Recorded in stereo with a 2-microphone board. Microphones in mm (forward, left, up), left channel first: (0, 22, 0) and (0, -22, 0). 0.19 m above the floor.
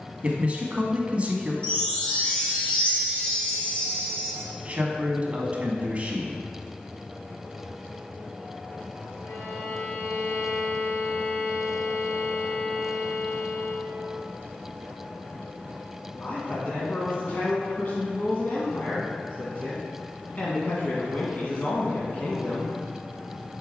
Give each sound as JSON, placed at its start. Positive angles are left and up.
{"t": 0.2, "sound": "a man speaking", "side_deg": -30, "distance_m": 1.1}
{"t": 1.6, "sound": "a chime", "side_deg": 20, "distance_m": 2.5}
{"t": 4.7, "sound": "a man speaking", "side_deg": -30, "distance_m": 1.2}
{"t": 9.2, "sound": "a violin", "side_deg": 70, "distance_m": 1.0}
{"t": 16.2, "sound": "a man speaking", "side_deg": 45, "distance_m": 1.3}